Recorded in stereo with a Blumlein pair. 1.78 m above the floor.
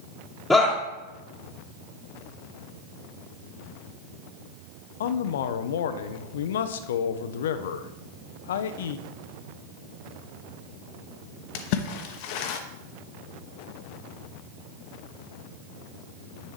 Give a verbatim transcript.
Ah! On the morrow morning, we must go over the river, that is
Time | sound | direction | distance
0.5 | a shout | straight ahead | 1.8 m
5.0 | a man speaking | 60° left | 0.7 m
11.6 | a splash | 45° left | 1.1 m